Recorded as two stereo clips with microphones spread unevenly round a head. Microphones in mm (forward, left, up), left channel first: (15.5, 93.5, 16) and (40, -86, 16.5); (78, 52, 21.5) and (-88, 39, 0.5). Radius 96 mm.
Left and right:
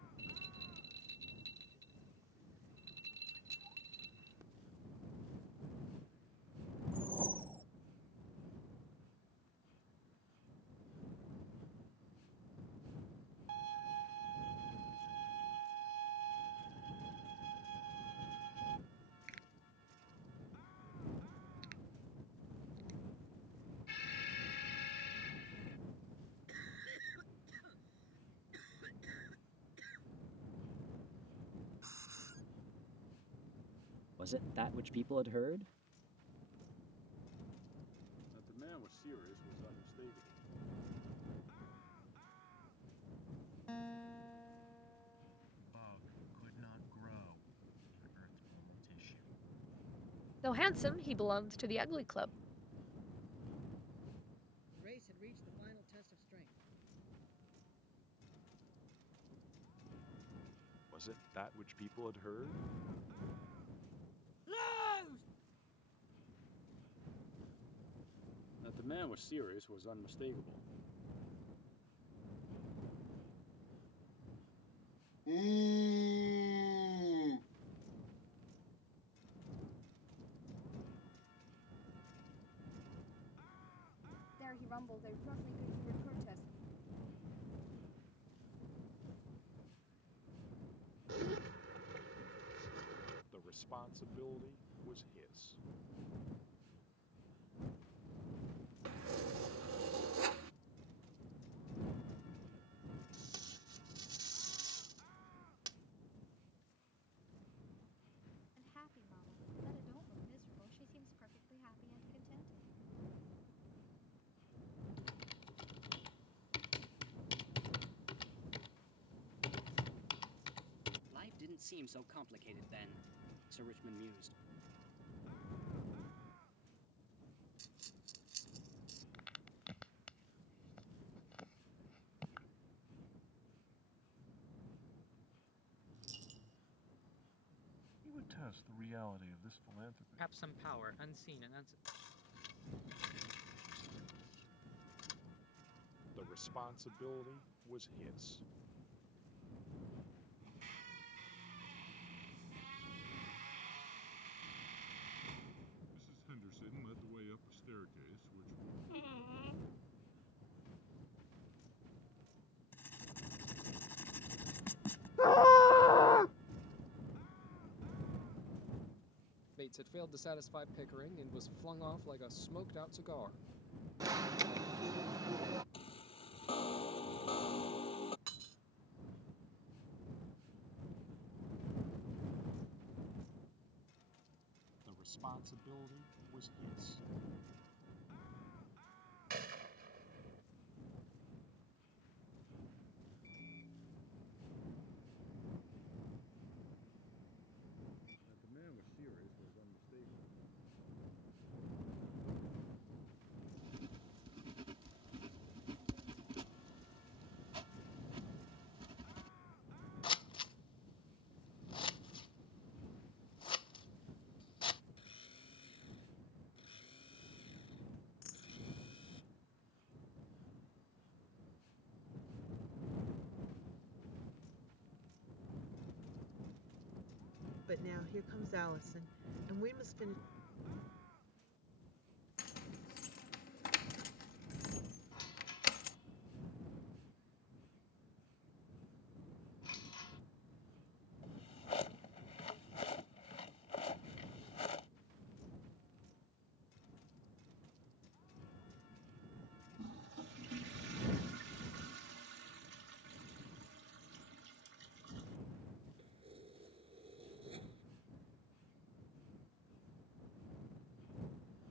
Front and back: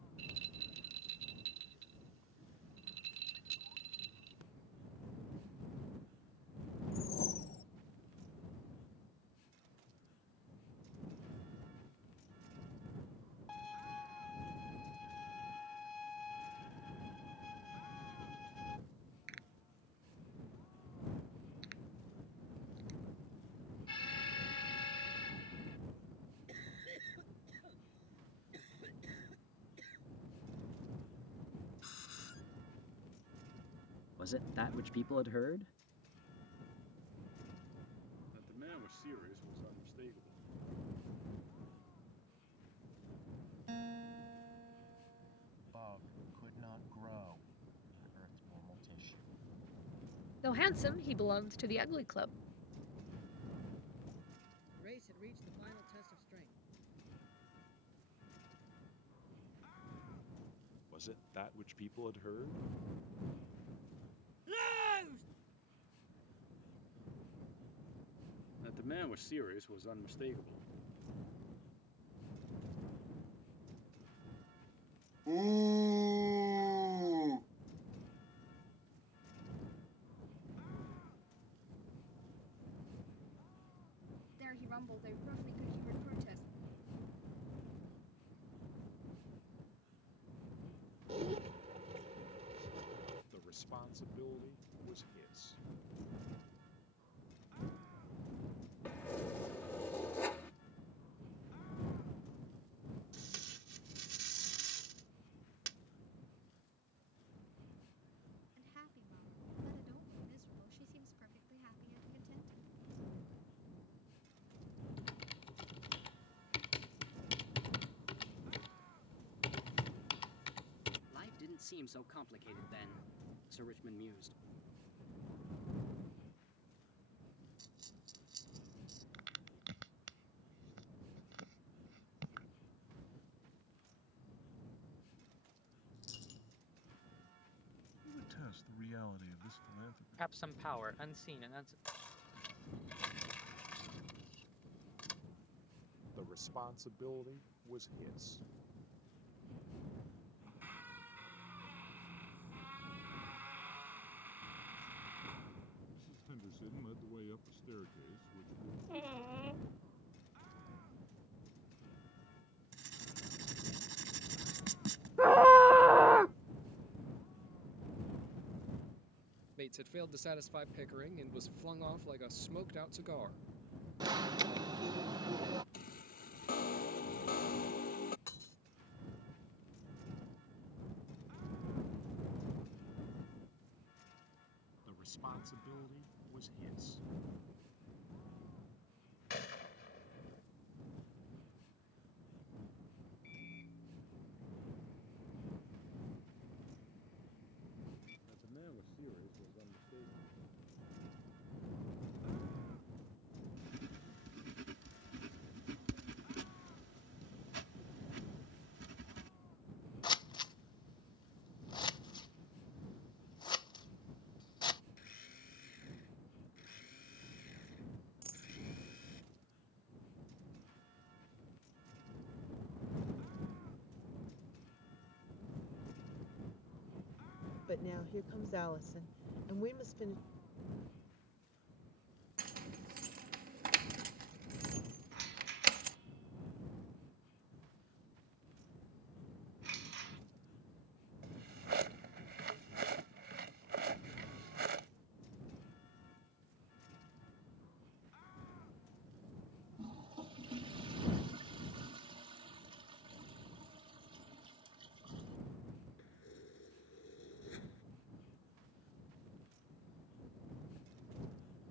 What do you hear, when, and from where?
0.2 s a rattle: 155° right
6.9 s a whoosh: 5° right
13.5 s a violin: 85° right
19.3 s a pop: 130° right
23.9 s an alarm: 70° left
26.5 s a cough: 115° right
31.8 s a hiss: 5° right
34.2 s a man speaking: 25° right
38.3 s a man speaking: 170° left
43.7 s a guitar: straight behind
45.6 s a man speaking: 120° left
50.4 s a woman speaking: 10° left
54.8 s a man speaking: 130° right
60.9 s a man speaking: 20° left
64.5 s a shout: 165° left
68.6 s a man speaking: 35° left
75.3 s a shout: 115° left
84.4 s a woman speaking: 175° left
91.1 s a zipper: 115° right
93.3 s a man speaking: 15° left
98.8 s keys jangling: 75° right
103.1 s tape being pulled: 150° right
108.6 s a woman speaking: straight behind
115.0 s typing on a keyboard: 45° left
121.1 s a man speaking: 40° right
127.6 s a dropped coin: 105° right
129.1 s a crack: straight behind
135.9 s a dropped coin: 30° right
138.0 s a man speaking: straight ahead
140.2 s a man speaking: 95° left
141.8 s knocking: 85° left
146.2 s a man speaking: straight behind
150.4 s a squeak: 90° right
155.9 s a man speaking: 65° right
158.9 s a squeak: 100° left
162.7 s writing: straight behind
165.2 s a scream: 135° left
169.6 s a man speaking: 165° left
174.0 s an alarm: 140° right
175.7 s a chime: 40° left
178.3 s breaking glass: 70° right
184.9 s a man speaking: 20° right
189.3 s a gunshot: 45° right
193.2 s a microwave: 25° left
198.3 s a man speaking: 60° left
203.6 s writing: 150° right
210.0 s scissors: 60° left
214.9 s a blender: 35° left
218.2 s a dropped coin: 125° left
227.7 s a woman speaking: 60° right
232.4 s keys jangling: 145° left
235.1 s a rattle: 165° left
241.2 s a drawer: 160° left
249.8 s a toilet flushing: 115° right
256.0 s keys jangling: 25° right